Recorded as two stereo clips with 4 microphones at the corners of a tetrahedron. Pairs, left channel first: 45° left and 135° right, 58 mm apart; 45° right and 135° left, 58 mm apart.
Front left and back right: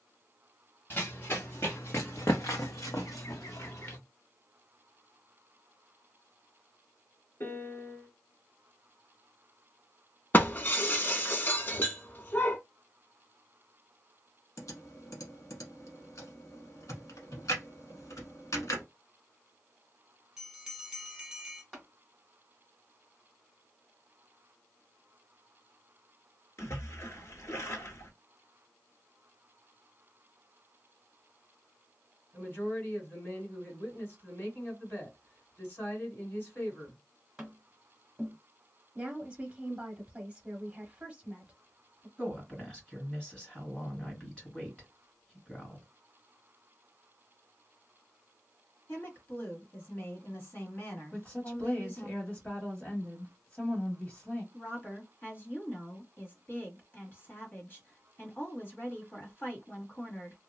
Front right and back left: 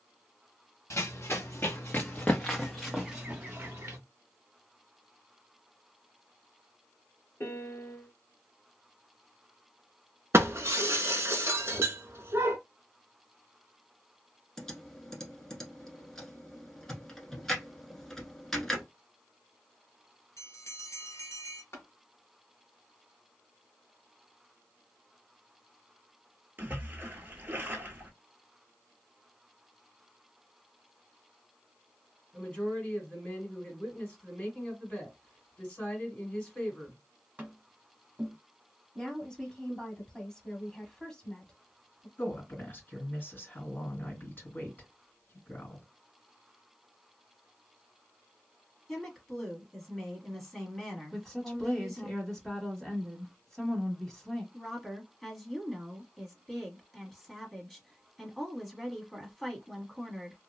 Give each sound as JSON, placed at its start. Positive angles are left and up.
{"t": 0.9, "sound": "running footsteps", "azimuth_deg": -5, "distance_m": 1.4}
{"t": 7.4, "sound": "a piano", "azimuth_deg": 0, "distance_m": 0.7}
{"t": 10.3, "sound": "breaking glass", "azimuth_deg": 95, "distance_m": 0.6}
{"t": 14.6, "sound": "typing on a keyboard", "azimuth_deg": 35, "distance_m": 0.9}
{"t": 20.4, "sound": "a bell", "azimuth_deg": -60, "distance_m": 1.0}
{"t": 21.7, "sound": "tapping", "azimuth_deg": -30, "distance_m": 1.5}
{"t": 26.6, "sound": "a splash", "azimuth_deg": 75, "distance_m": 0.8}
{"t": 32.3, "sound": "a woman speaking", "azimuth_deg": 15, "distance_m": 2.0}
{"t": 37.4, "sound": "tapping", "azimuth_deg": 155, "distance_m": 1.2}
{"t": 39.0, "sound": "a woman speaking", "azimuth_deg": -110, "distance_m": 1.0}
{"t": 42.2, "sound": "a woman speaking", "azimuth_deg": -20, "distance_m": 2.0}
{"t": 48.9, "sound": "a woman speaking", "azimuth_deg": 35, "distance_m": 1.3}
{"t": 51.1, "sound": "a woman speaking", "azimuth_deg": 35, "distance_m": 1.3}
{"t": 54.5, "sound": "a woman speaking", "azimuth_deg": 35, "distance_m": 1.2}